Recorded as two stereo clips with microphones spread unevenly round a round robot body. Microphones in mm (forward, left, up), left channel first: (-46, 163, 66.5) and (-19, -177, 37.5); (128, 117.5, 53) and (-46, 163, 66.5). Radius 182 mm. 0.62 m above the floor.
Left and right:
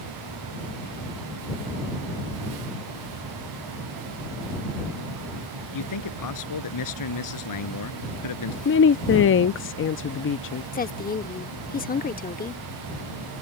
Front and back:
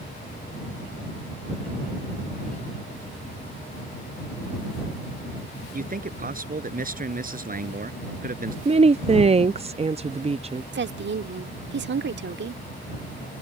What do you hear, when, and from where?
5.7 s a man speaking: 125° left
8.7 s a woman speaking: 125° left
10.7 s a woman speaking: 160° left